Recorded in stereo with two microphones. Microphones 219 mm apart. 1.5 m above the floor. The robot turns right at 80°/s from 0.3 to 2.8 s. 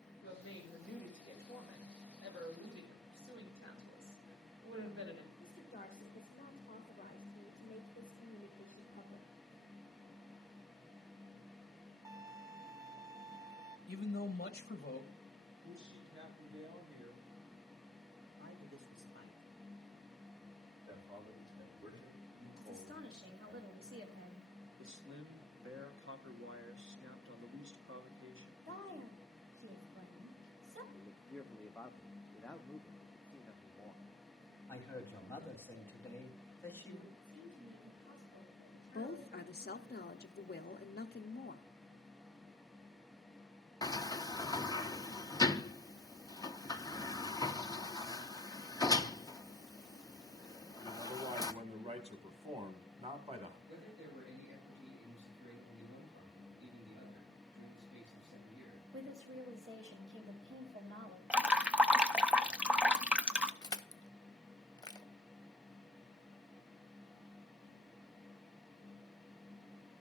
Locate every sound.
0.2 s a woman speaking: 75° left, 5 m; by 5.3 s 85° right, 5 m
5.4 s a woman speaking: 40° left (ahead or behind), 1.5 m
12.1 s a violin: 15° right (ahead or behind), 0.8 m
13.9 s a man speaking: 50° left (ahead or behind), 1.2 m
15.6 s a woman speaking: 85° right, 4.5 m
18.4 s a man speaking: 80° right, 1.9 m
20.8 s a man speaking: 20° right (ahead or behind), 3.5 m
22.6 s a woman speaking: 80° right, 3 m
24.8 s a man speaking: 80° right, 1.2 m
28.7 s a woman speaking: 75° right (ahead or behind), 3 m
30.9 s a man speaking: 5° left (ahead or behind), 0.8 m
34.7 s a man speaking: 10° left (ahead or behind), 3 m
37.1 s a woman speaking: 70° right (ahead or behind), 9 m
38.9 s a woman speaking: 50° left (ahead or behind), 0.6 m
43.8 s a sliding door: 20° left (ahead or behind), 0.7 m
50.8 s a man speaking: 30° right (ahead or behind), 1.7 m
53.7 s a man speaking: 65° right (ahead or behind), 8.5 m
58.9 s a woman speaking: 75° right (ahead or behind), 3 m
61.3 s dripping: 5° right (ahead or behind), 0.7 m
63.6 s crushing: 20° left (ahead or behind), 0.6 m